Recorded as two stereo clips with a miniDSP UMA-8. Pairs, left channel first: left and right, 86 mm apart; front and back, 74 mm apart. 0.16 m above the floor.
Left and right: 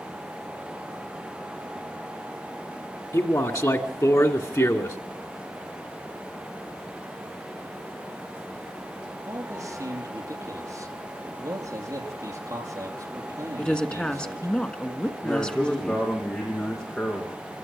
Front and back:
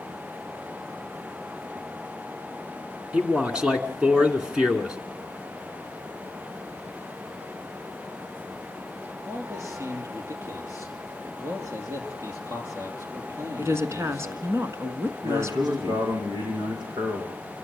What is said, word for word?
He walks like Thor the Fearless. All this seemed ridiculous. It was as if these Cossacks were playing. It is a task, not a witness. Yes, this is about on the eighty-ninth carol.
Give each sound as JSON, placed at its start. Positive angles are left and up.
{"t": 3.1, "sound": "a man speaking", "azimuth_deg": 110, "distance_m": 2.0}
{"t": 9.3, "sound": "a man speaking", "azimuth_deg": -135, "distance_m": 4.0}
{"t": 13.6, "sound": "a woman speaking", "azimuth_deg": 160, "distance_m": 1.8}
{"t": 15.2, "sound": "a man speaking", "azimuth_deg": 170, "distance_m": 7.0}